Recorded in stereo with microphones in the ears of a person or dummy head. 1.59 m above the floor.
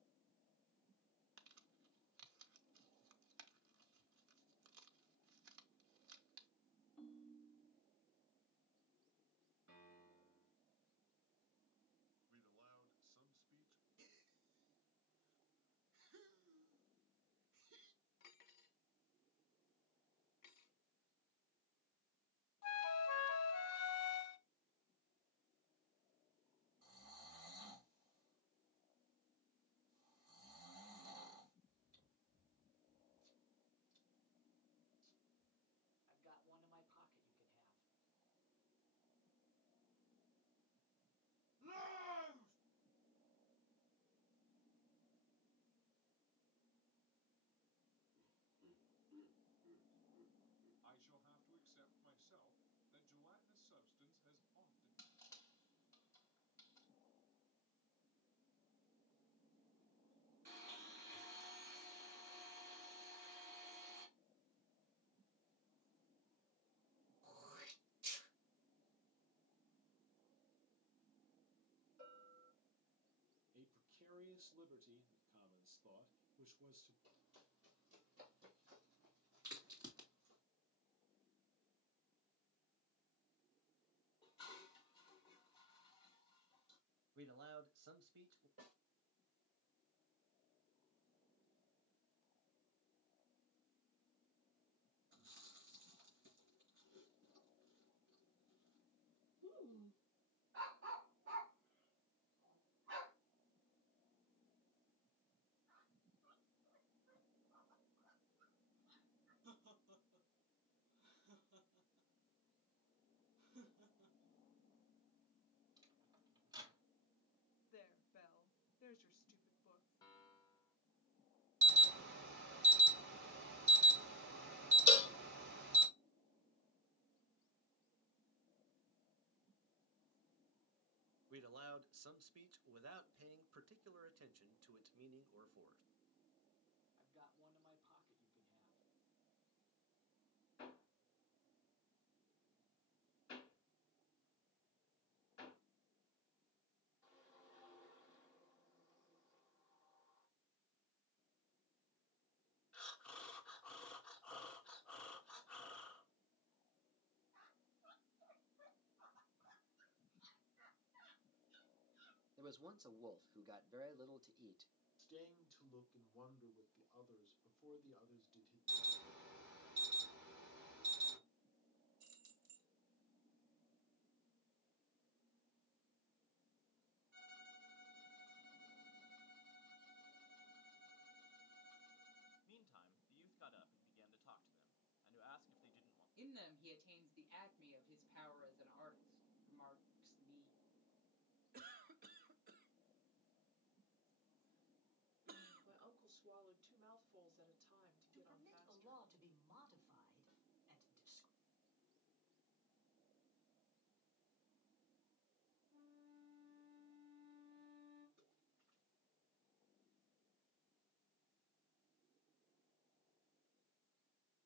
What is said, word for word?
Read aloud some speech. I've got one in my pocket you can have. Lose! I shall have to accept myself that gelatinous substance has often... A precarious liberty, the Commons thought, which was to... Read aloud some speech. Hmm. There, Belle. There's your stupid book. Read aloud some speech without paying particular attention to its meaning or force. I've got one in my pocket you can have. There was once a wolf who got very little to eat. Staying to look and wonder with the others before the others did his... Meantime, the youth got up and began to talk to them, and to ask if they didn't want... In them he attains the acme of his power as an artist, remarks the... My uncle swallowed two mouthfuls at a time to, to get on faster. To permit a law to be modified at discretion.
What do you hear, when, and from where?
1.4 s crumpling: 60° right (ahead or behind), 0.6 m
7.0 s a ringtone: 5° left (ahead or behind), 1.0 m
9.7 s a piano: 70° right (ahead or behind), 2.5 m
12.3 s a man speaking: 75° right (ahead or behind), 1.0 m
14.0 s a gasp: 60° right (ahead or behind), 0.7 m
18.2 s cutlery clinking: 45° left (ahead or behind), 0.9 m
22.6 s a flute: 75° left (ahead or behind), 0.5 m
26.8 s snoring: 45° right (ahead or behind), 4.5 m
31.7 s chewing: 45° right (ahead or behind), 3.5 m
36.1 s a man speaking: 45° right (ahead or behind), 4 m
41.6 s a shout: 35° right (ahead or behind), 1.6 m
48.1 s laughter: 55° right (ahead or behind), 4 m
50.8 s a man speaking: 60° right (ahead or behind), 1.7 m
55.0 s crushing: 20° left (ahead or behind), 1.6 m
60.5 s a blender: 40° right (ahead or behind), 3 m
67.2 s throat clearing: 50° right (ahead or behind), 2 m
72.0 s a bell: 30° right (ahead or behind), 4 m
73.5 s a man speaking: 40° right (ahead or behind), 0.9 m
77.0 s running footsteps: 20° right (ahead or behind), 2.5 m; by 80.4 s 55° right (ahead or behind), 4 m
79.4 s a crack: 15° right (ahead or behind), 1.9 m
84.2 s dishes clattering: 30° left (ahead or behind), 1.5 m
87.2 s a man speaking: 70° right (ahead or behind), 0.8 m
88.6 s a snare drum: 40° right (ahead or behind), 4 m
95.1 s chewing: 55° right (ahead or behind), 4 m
100.5 s a dog barking: 55° right (ahead or behind), 2.0 m
105.7 s a squeak: 60° right (ahead or behind), 3 m
109.4 s laughter: 70° right (ahead or behind), 2.5 m
115.8 s a microwave: 20° right (ahead or behind), 1.3 m
117.7 s a woman speaking: 45° left (ahead or behind), 0.7 m
120.0 s a piano: 25° left (ahead or behind), 1.0 m
121.6 s an alarm: 55° right (ahead or behind), 1.4 m
124.9 s a cowbell: 30° left (ahead or behind), 0.6 m
131.3 s a man speaking: 75° right (ahead or behind), 0.8 m
137.0 s a man speaking: 25° right (ahead or behind), 2.5 m
140.6 s hammering: 30° left (ahead or behind), 1.8 m
147.0 s a whoosh: 10° right (ahead or behind), 2.5 m
152.7 s breathing: 10° left (ahead or behind), 1.1 m
157.3 s a squeak: 65° right (ahead or behind), 3 m
162.4 s a man speaking: 20° right (ahead or behind), 0.7 m
165.0 s a man speaking: 5° left (ahead or behind), 1.7 m
168.7 s an alarm: 65° right (ahead or behind), 4 m
172.0 s keys jangling: 55° right (ahead or behind), 1.6 m
177.1 s a violin: 60° right (ahead or behind), 3 m
182.5 s a man speaking: 85° left, 0.5 m
186.2 s a woman speaking: 70° right (ahead or behind), 2.5 m
191.5 s a cough: 45° right (ahead or behind), 0.7 m
195.7 s a woman speaking: 50° right (ahead or behind), 3 m
198.1 s a man speaking: 10° right (ahead or behind), 2 m
200.3 s a snare drum: 40° right (ahead or behind), 2 m
205.7 s a flute: 50° right (ahead or behind), 2.5 m
208.2 s a splash: 50° right (ahead or behind), 4 m